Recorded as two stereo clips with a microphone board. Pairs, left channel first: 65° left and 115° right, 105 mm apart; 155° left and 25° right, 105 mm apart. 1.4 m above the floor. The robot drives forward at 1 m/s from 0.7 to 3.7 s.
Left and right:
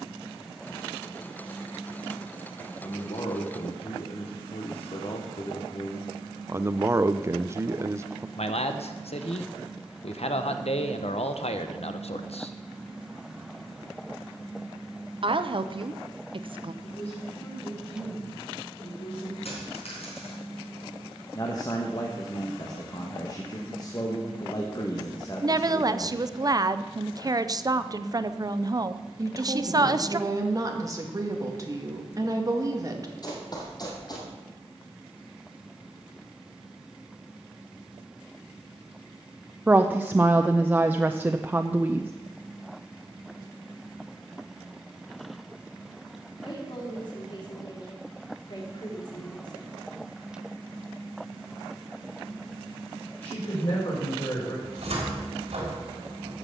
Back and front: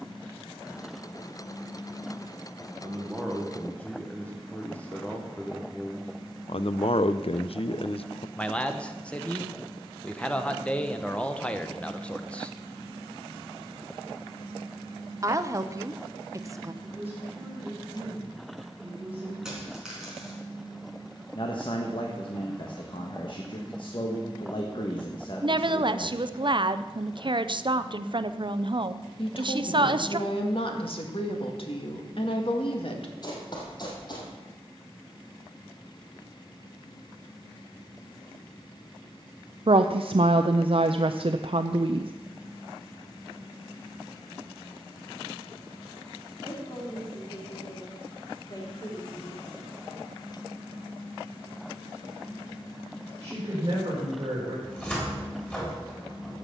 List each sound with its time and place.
2.8 s a man speaking: 50° left, 1.6 m; by 6.1 s 85° left, 1.3 m
6.5 s a man speaking: 175° right, 0.5 m
8.4 s a man speaking: 80° left, 1.0 m
15.2 s a woman speaking: 80° right, 0.6 m
16.8 s a woman speaking: 55° left, 5 m
19.4 s a dropped coin: 65° left, 4 m
21.4 s a man speaking: 120° left, 1.3 m
25.4 s a woman speaking: 60° right, 0.5 m
29.2 s a woman speaking: 170° right, 1.9 m
33.2 s running footsteps: 115° left, 3 m
39.7 s a woman speaking: 40° right, 0.5 m
46.4 s a woman speaking: 110° left, 3.5 m
53.2 s a woman speaking: 40° left, 4.5 m
54.6 s a cupboard door: 125° right, 3.5 m